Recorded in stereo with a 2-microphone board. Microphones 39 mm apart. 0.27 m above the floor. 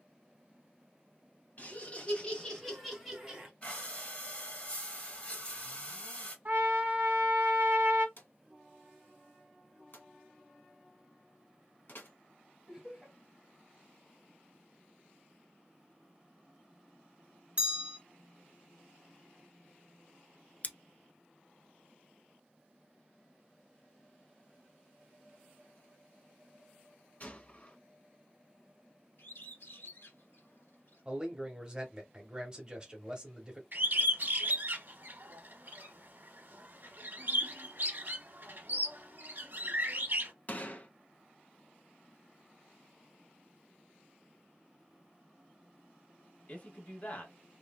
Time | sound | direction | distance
1.6 | laughter | 40° left (ahead or behind) | 2 m
3.6 | breathing | 35° left (ahead or behind) | 1.9 m
6.5 | a trumpet | 50° right (ahead or behind) | 1.0 m
8.2 | a drawer | 65° left (ahead or behind) | 1.6 m
12.7 | laughter | 10° right (ahead or behind) | 1.3 m
17.6 | a bell | 25° right (ahead or behind) | 1.1 m
20.6 | scissors | 40° left (ahead or behind) | 0.6 m
27.2 | a gunshot | 45° left (ahead or behind) | 1.2 m
29.2 | a bird | 70° left (ahead or behind) | 1.3 m
31.1 | a man speaking | 20° right (ahead or behind) | 1.1 m
33.7 | a bird | 50° right (ahead or behind) | 0.7 m
40.5 | a gunshot | 40° left (ahead or behind) | 0.6 m
46.5 | a man speaking | 35° left (ahead or behind) | 1.3 m